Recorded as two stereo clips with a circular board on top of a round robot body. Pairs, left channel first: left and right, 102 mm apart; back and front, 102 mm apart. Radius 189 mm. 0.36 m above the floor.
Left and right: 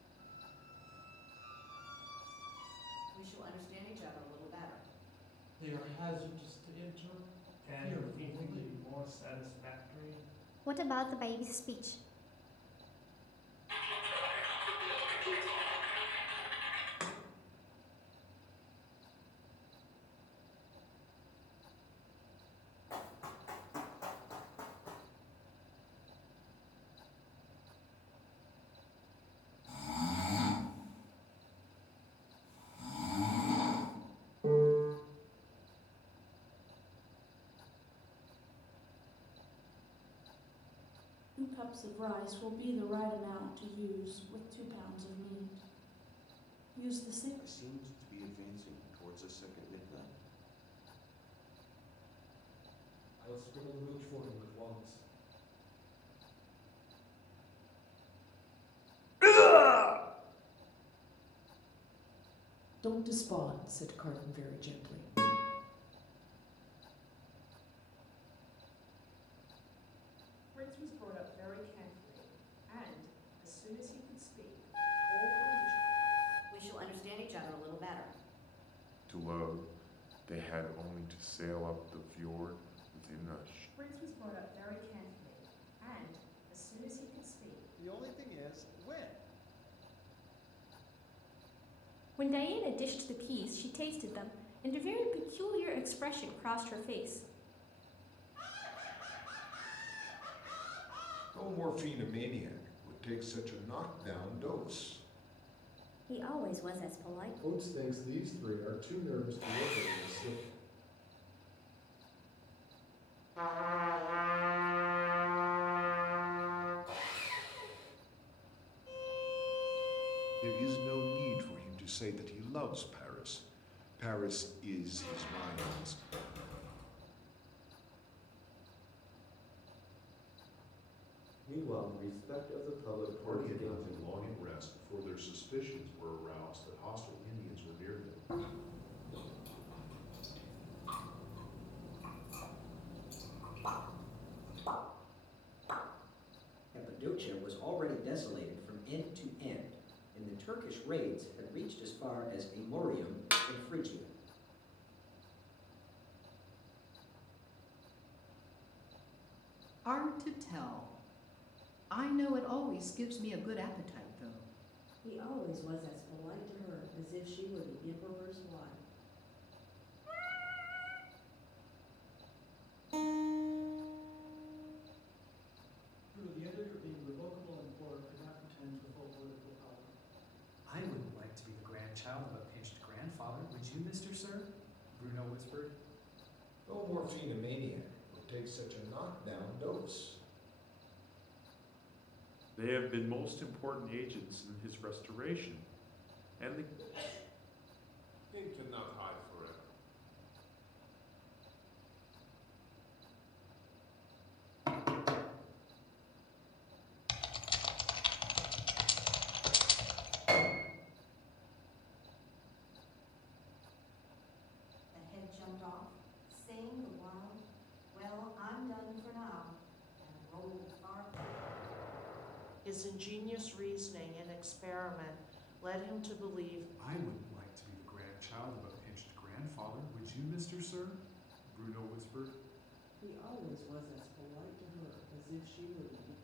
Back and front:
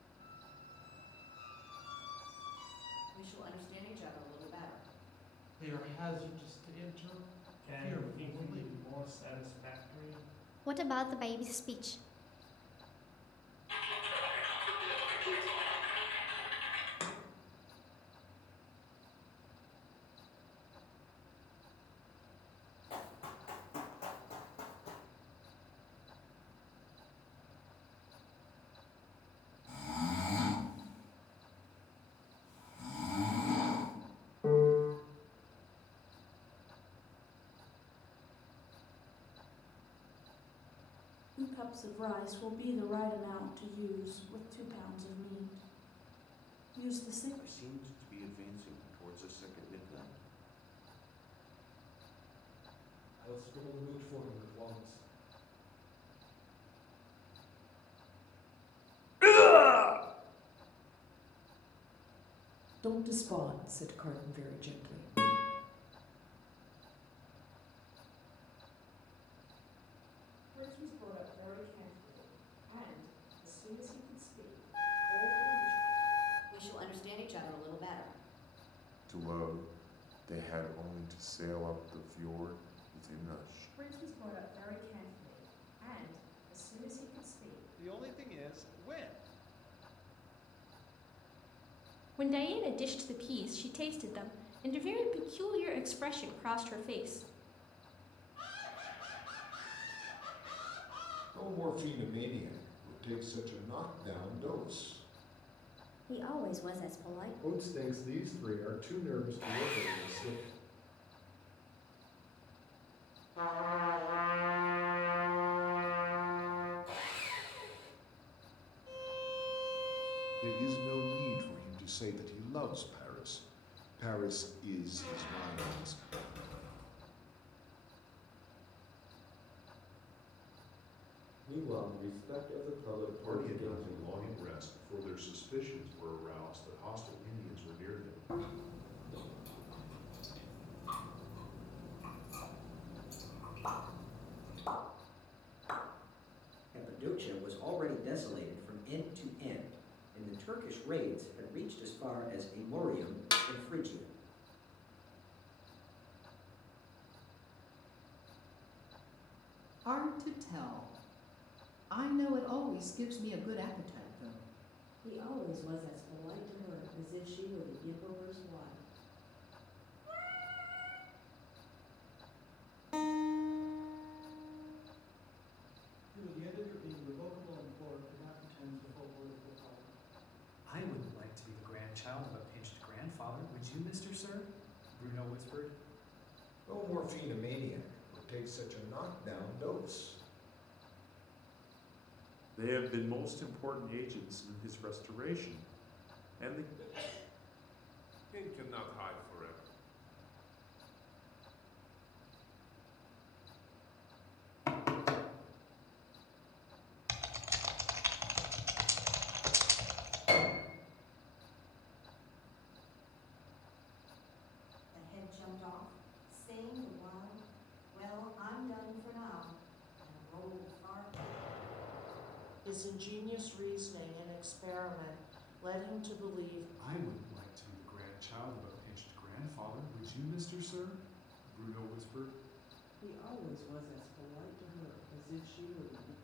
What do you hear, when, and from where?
0.2 s a squeak: 150° left, 1.2 m
3.1 s a woman speaking: 145° right, 2.5 m
5.6 s a man speaking: 105° right, 2.5 m
7.6 s a woman speaking: 145° left, 3.5 m
10.7 s a woman speaking: 95° left, 0.8 m
13.7 s typing on a keyboard: 160° right, 3.5 m
17.0 s chopping: 170° right, 1.9 m
22.9 s running footsteps: 150° left, 2 m; by 25.1 s 160° left, 1.0 m
29.7 s snoring: 110° left, 3 m
34.4 s a piano: 105° right, 0.8 m
41.4 s a woman speaking: 130° right, 1.6 m
47.4 s a man speaking: 120° left, 1.4 m
53.2 s a man speaking: 105° left, 1.8 m
59.2 s a scream: 130° left, 0.9 m
62.8 s a woman speaking: 60° left, 1.2 m
65.2 s a guitar: 125° left, 0.8 m
70.5 s a man speaking: 5° left, 1.6 m
74.7 s a flute: 130° left, 0.8 m
76.5 s a woman speaking: 155° right, 1.5 m
79.1 s a man speaking: 20° right, 0.9 m
83.8 s a man speaking: 45° right, 1.7 m
87.8 s a woman speaking: 80° left, 1.1 m
92.2 s a woman speaking: 70° left, 1.2 m
98.3 s laughter: 155° left, 3.5 m
101.3 s a man speaking: 5° left, 1.8 m
106.1 s a woman speaking: 150° left, 1.1 m
107.4 s a man speaking: 110° right, 2 m
109.4 s sawing: 105° left, 0.8 m
113.4 s a trumpet: 175° right, 1.8 m
116.9 s sawing: 140° left, 3.5 m
118.9 s a violin: 45° left, 1.2 m
120.4 s a man speaking: 170° left, 1.0 m
125.0 s a squeak: 80° left, 3 m
131.5 s a man speaking: 30° left, 1.6 m
133.1 s a man speaking: 80° left, 2.5 m
138.3 s chewing: 125° left, 3.5 m
143.6 s a pop: 105° right, 3 m
146.7 s a man speaking: 60° left, 1.5 m
153.3 s a snare drum: 160° right, 1.5 m
159.8 s a woman speaking: 5° left, 1.0 m
165.0 s a woman speaking: 45° left, 1.4 m
170.1 s singing: 15° left, 1.0 m
172.9 s a guitar: 80° right, 0.7 m
176.1 s a man speaking: 70° left, 3 m
180.7 s a man speaking: 130° right, 1.7 m
186.7 s a man speaking: 125° right, 1.8 m
192.6 s a man speaking: 30° right, 0.9 m
196.8 s a sneeze: 100° left, 1.7 m
198.3 s a man speaking: 115° right, 1.4 m
204.7 s knocking: 130° right, 1.0 m
207.1 s typing on a keyboard: 60° left, 0.6 m
210.3 s a piano: 170° left, 2 m
214.9 s a woman speaking: 170° right, 3.5 m
221.1 s an explosion: 160° left, 0.7 m
222.7 s a woman speaking: 10° right, 1.3 m
226.8 s a man speaking: 35° right, 1.4 m
233.0 s a woman speaking: 135° right, 1.2 m